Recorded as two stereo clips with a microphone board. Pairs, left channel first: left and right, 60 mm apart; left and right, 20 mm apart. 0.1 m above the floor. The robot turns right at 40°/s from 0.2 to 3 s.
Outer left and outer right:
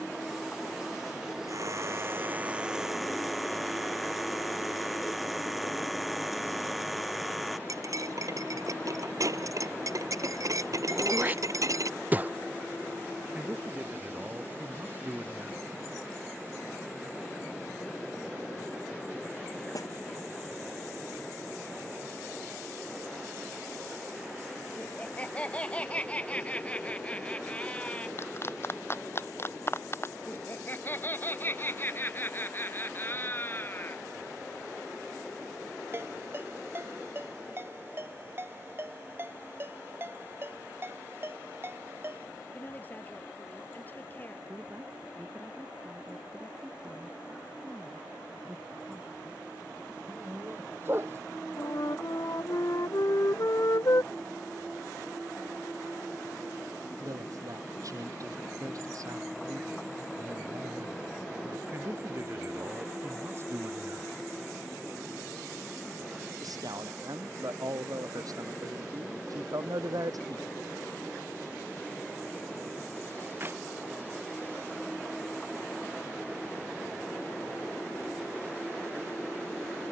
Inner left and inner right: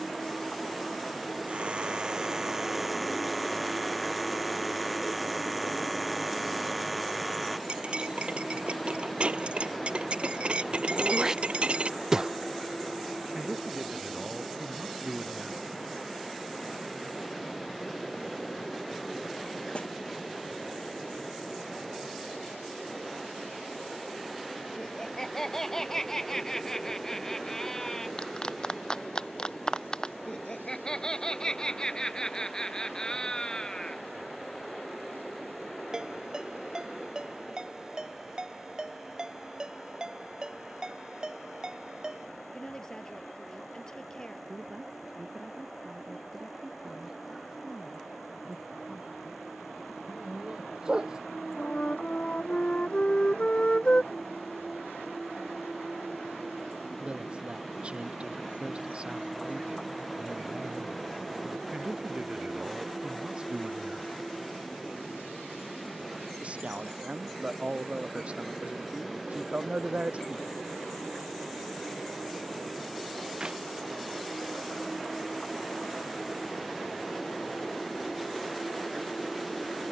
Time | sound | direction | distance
1.5 | a drill | 65° right | ?
7.7 | cutlery clinking | 60° right (ahead or behind) | ?
10.9 | throat clearing | 30° right (ahead or behind) | ?
13.3 | a man speaking | 30° right (ahead or behind) | ?
19.8 | a snare drum | 65° left (ahead or behind) | ?
24.8 | laughter | 20° left (ahead or behind) | ?
28.2 | a clap | 40° left (ahead or behind) | ?
30.3 | laughter | 35° left (ahead or behind) | ?
35.9 | a ringtone | 40° right (ahead or behind) | ?
42.5 | a woman speaking | 30° left (ahead or behind) | ?
44.5 | a woman speaking | 25° right (ahead or behind) | ?
50.1 | a dog barking | 40° right (ahead or behind) | ?
51.6 | a flute | 65° left (ahead or behind) | ?
57.0 | a man speaking | 60° right (ahead or behind) | ?
61.7 | a man speaking | 45° right (ahead or behind) | ?
66.4 | a man speaking | 70° right (ahead or behind) | ?
73.4 | a clap | 35° right (ahead or behind) | ?